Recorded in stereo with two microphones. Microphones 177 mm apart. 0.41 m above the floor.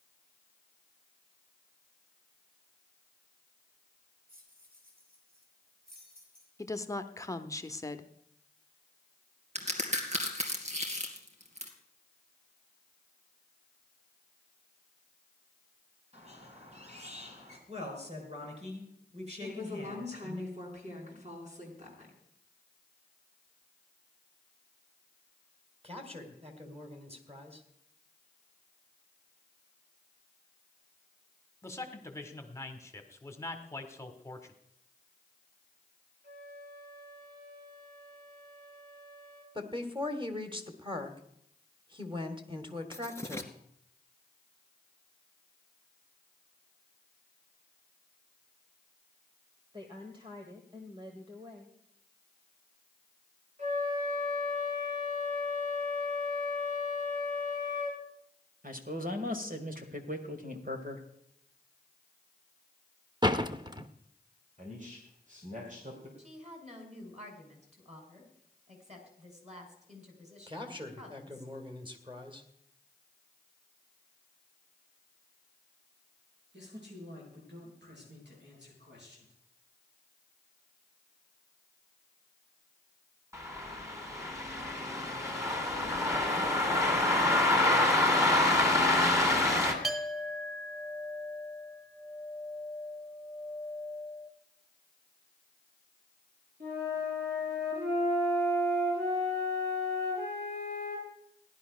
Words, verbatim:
He does not come, she said. Well, said Ronicky, we've shaken hands. It was a long time before Pierre could fall asleep that night. Captured, echoed Morgan in surprise. The second division of nine ships was not quite so fortunate. But before he reached the park, he went into a tractor. They untied it and led it away. I suppose I must, said Mister Pickwick, looking at Parker. Anish snatched up the... She had no new argument to offer, except this last interposition. Captured, echoed Morgan in surprise. Guess what you like, but don't press me to answer questions.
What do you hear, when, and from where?
4.3 s keys jangling: 55° right (ahead or behind), 4 m; by 6.5 s 60° right (ahead or behind), 6 m
6.6 s a woman speaking: 20° left (ahead or behind), 0.8 m
9.6 s a crack: 40° right (ahead or behind), 2 m
16.1 s a squeak: 40° right (ahead or behind), 3.5 m
17.7 s a man speaking: 40° right (ahead or behind), 5 m
19.4 s a woman speaking: 40° right (ahead or behind), 5 m
25.8 s a man speaking: 35° right (ahead or behind), 2.5 m
31.6 s a man speaking: 15° left (ahead or behind), 1.5 m
36.2 s a flute: 65° right (ahead or behind), 1.9 m
39.5 s a woman speaking: 30° right (ahead or behind), 1.7 m
42.9 s writing: 15° left (ahead or behind), 1.2 m
49.7 s a woman speaking: 25° right (ahead or behind), 1.6 m
53.6 s a flute: 45° right (ahead or behind), 7.5 m
58.6 s a man speaking: 55° right (ahead or behind), 1.9 m
63.2 s a door slam: 25° right (ahead or behind), 0.7 m
64.6 s a man speaking: 50° right (ahead or behind), 2.5 m
66.2 s a woman speaking: 40° right (ahead or behind), 4 m
70.5 s a man speaking: 30° right (ahead or behind), 2 m
76.5 s a man speaking: 80° right, 8.5 m
83.3 s a bird: 15° right (ahead or behind), 2.5 m
89.8 s a clink: centre (ahead or behind), 1.3 m
96.6 s a flute: 70° right (ahead or behind), 7 m